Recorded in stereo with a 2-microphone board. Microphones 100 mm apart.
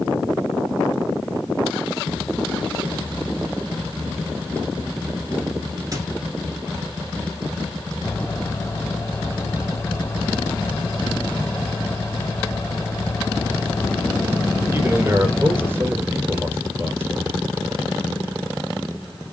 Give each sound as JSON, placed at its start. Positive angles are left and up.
{"t": 5.9, "sound": "a squeak", "side_deg": -35, "distance_m": 3.5}
{"t": 8.0, "sound": "a microwave", "side_deg": 25, "distance_m": 4.5}
{"t": 14.7, "sound": "a man speaking", "side_deg": -20, "distance_m": 4.0}